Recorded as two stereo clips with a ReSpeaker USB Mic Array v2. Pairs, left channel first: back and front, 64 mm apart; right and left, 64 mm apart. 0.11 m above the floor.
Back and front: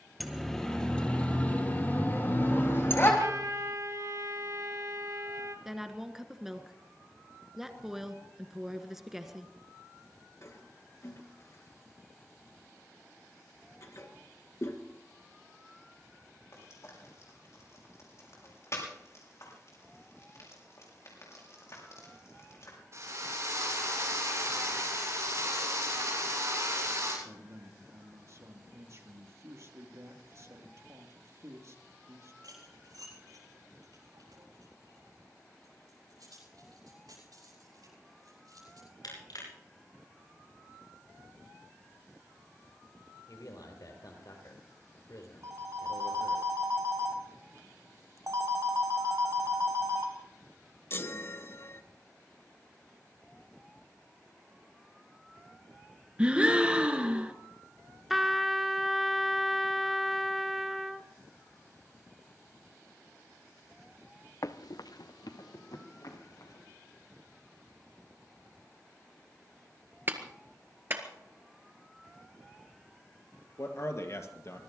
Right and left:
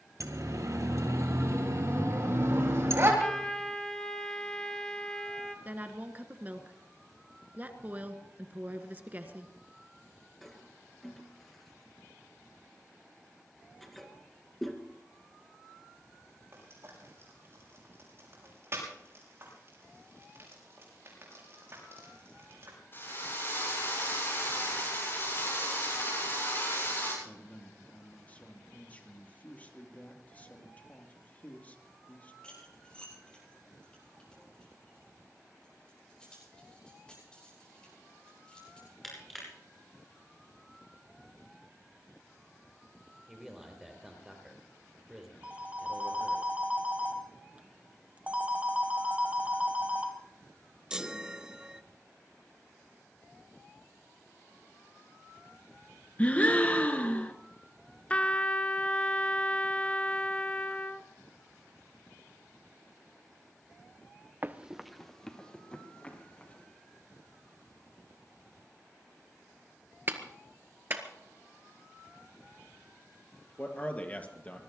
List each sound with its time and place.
0.2 s a siren: 90° left, 2 m; by 3.1 s 135° left, 4 m
3.2 s a trumpet: 15° right, 1.7 m
5.7 s a woman speaking: 75° left, 1.4 m
10.4 s a toilet flushing: 175° right, 1.8 m
16.5 s frying: 140° left, 6.5 m
22.9 s a drill: 40° right, 9 m
27.2 s a man speaking: 30° right, 3 m
32.4 s cutlery clinking: 15° right, 9.5 m
39.0 s crushing: 175° right, 9.5 m
43.3 s a man speaking: 175° left, 3.5 m
45.4 s a phone ringing: 25° left, 2 m
50.9 s a chime: 165° left, 0.6 m
56.2 s a gasp: 50° right, 1.4 m
58.1 s a trumpet: 80° right, 0.6 m
64.4 s running footsteps: 150° left, 0.7 m; by 66.7 s 155° right, 4 m
70.1 s a clap: 45° left, 1.7 m
73.6 s a man speaking: 150° right, 2 m